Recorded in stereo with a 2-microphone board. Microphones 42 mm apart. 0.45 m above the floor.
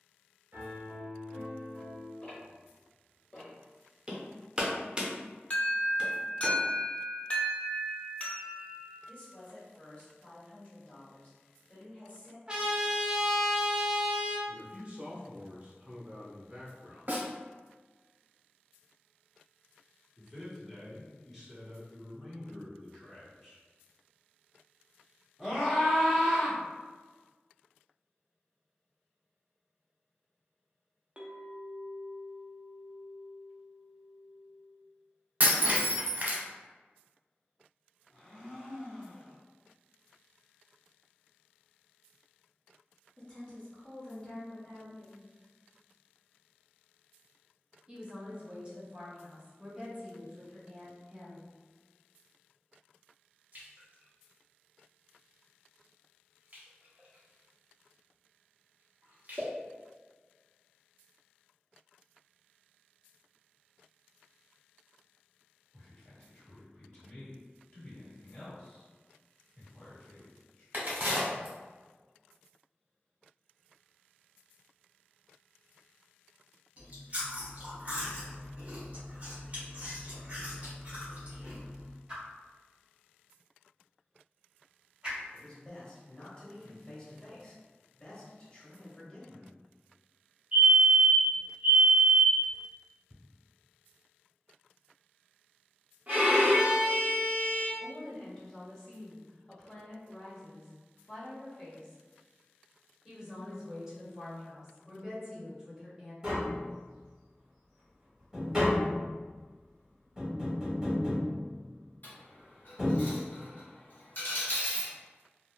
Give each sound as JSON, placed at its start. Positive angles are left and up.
{"t": 0.5, "sound": "a piano", "side_deg": -70, "distance_m": 1.2}
{"t": 2.2, "sound": "ticking", "side_deg": 25, "distance_m": 0.8}
{"t": 4.1, "sound": "hammering", "side_deg": -25, "distance_m": 0.5}
{"t": 5.5, "sound": "an alarm", "side_deg": 30, "distance_m": 0.7}
{"t": 9.1, "sound": "a woman speaking", "side_deg": 35, "distance_m": 1.4}
{"t": 12.5, "sound": "a trumpet", "side_deg": -20, "distance_m": 0.7}
{"t": 14.5, "sound": "a man speaking", "side_deg": -35, "distance_m": 0.9}
{"t": 17.1, "sound": "a snare drum", "side_deg": -50, "distance_m": 0.6}
{"t": 20.2, "sound": "a man speaking", "side_deg": 0, "distance_m": 1.3}
{"t": 25.4, "sound": "a scream", "side_deg": -10, "distance_m": 1.2}
{"t": 31.2, "sound": "a clink", "side_deg": -25, "distance_m": 0.5}
{"t": 35.4, "sound": "breaking glass", "side_deg": -45, "distance_m": 0.7}
{"t": 38.1, "sound": "a blender", "side_deg": 20, "distance_m": 1.2}
{"t": 43.2, "sound": "a woman speaking", "side_deg": 25, "distance_m": 1.2}
{"t": 47.9, "sound": "a woman speaking", "side_deg": -25, "distance_m": 0.9}
{"t": 53.5, "sound": "a splash", "side_deg": -45, "distance_m": 0.9}
{"t": 59.4, "sound": "a pop", "side_deg": -25, "distance_m": 1.4}
{"t": 65.7, "sound": "a man speaking", "side_deg": 20, "distance_m": 1.6}
{"t": 70.7, "sound": "a crack", "side_deg": -50, "distance_m": 1.6}
{"t": 76.8, "sound": "chewing", "side_deg": -35, "distance_m": 0.9}
{"t": 82.1, "sound": "a whoosh", "side_deg": -25, "distance_m": 1.8}
{"t": 85.3, "sound": "a man speaking", "side_deg": 30, "distance_m": 1.0}
{"t": 90.5, "sound": "a fire alarm", "side_deg": -25, "distance_m": 1.9}
{"t": 93.1, "sound": "ticking", "side_deg": 45, "distance_m": 1.0}
{"t": 96.1, "sound": "a violin", "side_deg": -40, "distance_m": 1.3}
{"t": 97.8, "sound": "a woman speaking", "side_deg": 20, "distance_m": 1.1}
{"t": 103.0, "sound": "a woman speaking", "side_deg": -10, "distance_m": 1.5}
{"t": 106.2, "sound": "tapping", "side_deg": -10, "distance_m": 1.5}
{"t": 112.0, "sound": "a dropped coin", "side_deg": 55, "distance_m": 1.3}